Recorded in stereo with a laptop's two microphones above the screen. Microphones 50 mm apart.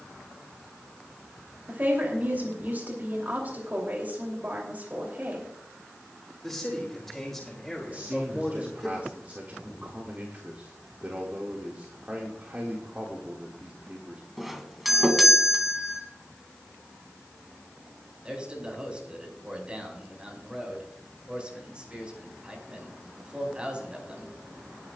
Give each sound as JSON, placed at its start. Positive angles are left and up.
{"t": 1.7, "sound": "a woman speaking", "side_deg": -40, "distance_m": 3.0}
{"t": 6.4, "sound": "a man speaking", "side_deg": 5, "distance_m": 4.0}
{"t": 7.9, "sound": "a man speaking", "side_deg": -35, "distance_m": 1.9}
{"t": 14.4, "sound": "a doorbell", "side_deg": -5, "distance_m": 1.7}
{"t": 18.2, "sound": "a man speaking", "side_deg": -20, "distance_m": 5.0}